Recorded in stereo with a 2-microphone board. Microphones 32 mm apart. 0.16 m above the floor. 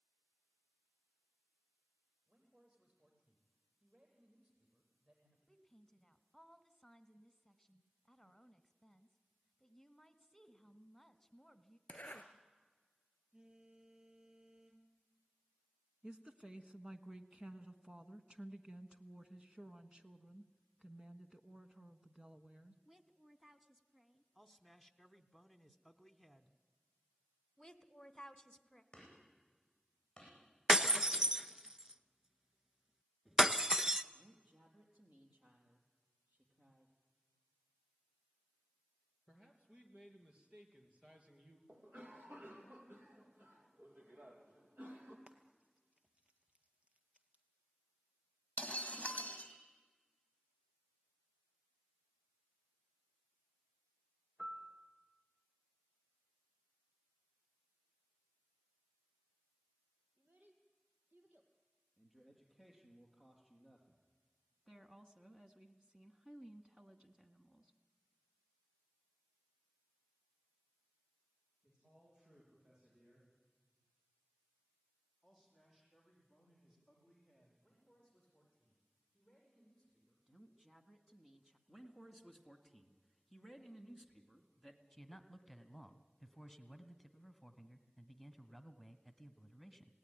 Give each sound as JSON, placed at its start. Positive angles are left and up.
{"t": 2.3, "sound": "a man speaking", "side_deg": -50, "distance_m": 8.0}
{"t": 5.5, "sound": "a woman speaking", "side_deg": 10, "distance_m": 1.2}
{"t": 11.9, "sound": "a zipper", "side_deg": 50, "distance_m": 2.5}
{"t": 13.3, "sound": "a phone buzzing", "side_deg": -35, "distance_m": 7.0}
{"t": 16.0, "sound": "a woman speaking", "side_deg": -30, "distance_m": 1.2}
{"t": 22.9, "sound": "a woman speaking", "side_deg": -15, "distance_m": 1.1}
{"t": 24.4, "sound": "a man speaking", "side_deg": 0, "distance_m": 1.1}
{"t": 27.6, "sound": "a woman speaking", "side_deg": 25, "distance_m": 1.1}
{"t": 28.9, "sound": "hammering", "side_deg": 25, "distance_m": 9.0}
{"t": 30.7, "sound": "breaking glass", "side_deg": -20, "distance_m": 0.7}
{"t": 34.1, "sound": "a woman speaking", "side_deg": -70, "distance_m": 4.5}
{"t": 39.3, "sound": "a man speaking", "side_deg": -35, "distance_m": 3.5}
{"t": 41.7, "sound": "a cough", "side_deg": -75, "distance_m": 4.5}
{"t": 45.3, "sound": "frying", "side_deg": -35, "distance_m": 1.8}
{"t": 48.6, "sound": "breaking glass", "side_deg": 45, "distance_m": 2.5}
{"t": 54.4, "sound": "a piano", "side_deg": -15, "distance_m": 2.5}
{"t": 60.2, "sound": "a child speaking", "side_deg": -65, "distance_m": 4.0}
{"t": 62.0, "sound": "a man speaking", "side_deg": -5, "distance_m": 3.5}
{"t": 64.7, "sound": "a woman speaking", "side_deg": -30, "distance_m": 1.2}
{"t": 71.6, "sound": "a man speaking", "side_deg": -25, "distance_m": 8.5}
{"t": 75.2, "sound": "a man speaking", "side_deg": 0, "distance_m": 8.0}
{"t": 77.6, "sound": "a man speaking", "side_deg": 20, "distance_m": 8.5}
{"t": 80.3, "sound": "a woman speaking", "side_deg": -20, "distance_m": 1.5}
{"t": 81.7, "sound": "a man speaking", "side_deg": 0, "distance_m": 2.5}
{"t": 84.9, "sound": "a man speaking", "side_deg": 15, "distance_m": 1.4}